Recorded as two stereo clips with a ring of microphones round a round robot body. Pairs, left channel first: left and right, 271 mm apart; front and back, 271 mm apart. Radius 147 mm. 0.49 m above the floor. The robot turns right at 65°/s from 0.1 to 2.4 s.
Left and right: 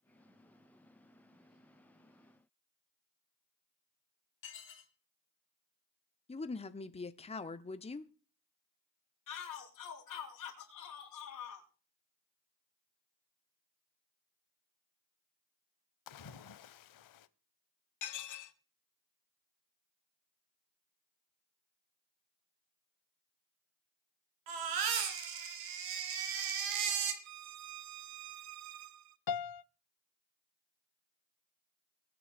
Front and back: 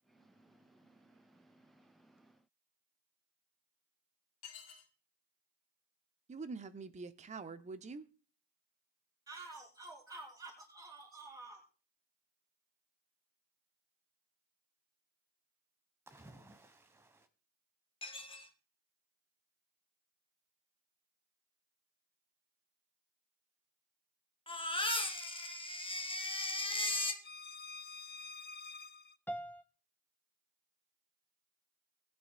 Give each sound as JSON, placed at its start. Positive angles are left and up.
{"t": 4.4, "sound": "dishes clattering", "azimuth_deg": 40, "distance_m": 2.0}
{"t": 6.3, "sound": "a woman speaking", "azimuth_deg": 140, "distance_m": 0.8}
{"t": 9.3, "sound": "a shout", "azimuth_deg": 100, "distance_m": 6.0}
{"t": 16.1, "sound": "a splash", "azimuth_deg": 100, "distance_m": 0.8}
{"t": 18.0, "sound": "dishes clattering", "azimuth_deg": 75, "distance_m": 1.3}
{"t": 24.5, "sound": "a baby crying", "azimuth_deg": -70, "distance_m": 2.5}
{"t": 27.2, "sound": "a violin", "azimuth_deg": -55, "distance_m": 0.7}
{"t": 29.3, "sound": "a piano", "azimuth_deg": 85, "distance_m": 0.6}